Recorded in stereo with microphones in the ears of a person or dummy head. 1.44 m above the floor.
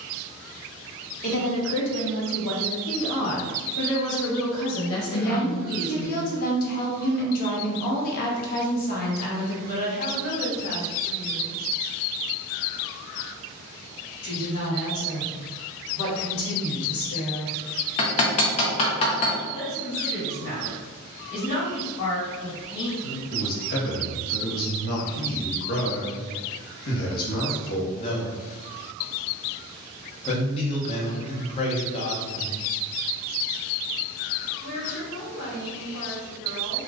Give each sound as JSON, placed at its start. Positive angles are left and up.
{"t": 1.2, "sound": "a woman speaking", "side_deg": 50, "distance_m": 0.8}
{"t": 2.9, "sound": "a woman speaking", "side_deg": 80, "distance_m": 0.7}
{"t": 5.1, "sound": "a woman speaking", "side_deg": 50, "distance_m": 0.9}
{"t": 9.7, "sound": "a woman speaking", "side_deg": 40, "distance_m": 1.1}
{"t": 14.2, "sound": "a woman speaking", "side_deg": 80, "distance_m": 1.2}
{"t": 18.0, "sound": "hammering", "side_deg": 35, "distance_m": 0.6}
{"t": 19.5, "sound": "a man speaking", "side_deg": 65, "distance_m": 1.7}
{"t": 23.3, "sound": "a man speaking", "side_deg": 60, "distance_m": 1.0}
{"t": 28.0, "sound": "a man speaking", "side_deg": 35, "distance_m": 0.8}
{"t": 34.6, "sound": "a woman speaking", "side_deg": 70, "distance_m": 1.5}